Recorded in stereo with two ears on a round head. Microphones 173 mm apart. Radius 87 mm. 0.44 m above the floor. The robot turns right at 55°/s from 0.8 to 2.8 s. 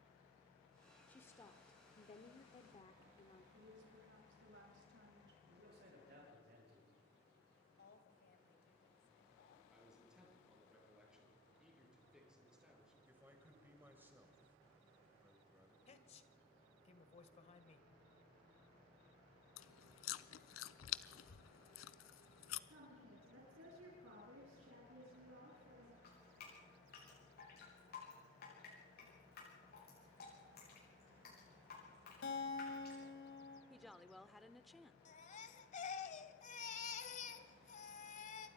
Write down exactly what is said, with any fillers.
She stopped, and bending her head back and on he is perhaps the last time. What was I death attended? All the family did. I was intent upon the recollection, eager to fix and establish it. If I could be myself, I would rather. Hitch! Came a voice behind me. Jolly well hadn't a chance.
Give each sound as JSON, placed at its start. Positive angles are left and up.
{"t": 1.1, "sound": "a woman speaking", "azimuth_deg": 15, "distance_m": 1.0}
{"t": 3.5, "sound": "a woman speaking", "side_deg": -65, "distance_m": 3.0}
{"t": 5.4, "sound": "a man speaking", "side_deg": -55, "distance_m": 7.0}
{"t": 7.8, "sound": "a woman speaking", "side_deg": 55, "distance_m": 3.0}
{"t": 9.7, "sound": "a man speaking", "side_deg": -5, "distance_m": 7.0}
{"t": 13.1, "sound": "a man speaking", "side_deg": -10, "distance_m": 1.8}
{"t": 15.9, "sound": "a man speaking", "side_deg": 35, "distance_m": 1.9}
{"t": 19.6, "sound": "chewing", "side_deg": 80, "distance_m": 0.9}
{"t": 22.7, "sound": "a woman speaking", "side_deg": -75, "distance_m": 6.0}
{"t": 26.0, "sound": "dripping", "side_deg": 55, "distance_m": 9.5}
{"t": 32.2, "sound": "a guitar", "side_deg": 65, "distance_m": 3.0}
{"t": 33.7, "sound": "a woman speaking", "side_deg": 0, "distance_m": 0.9}
{"t": 35.0, "sound": "a baby crying", "side_deg": 40, "distance_m": 1.4}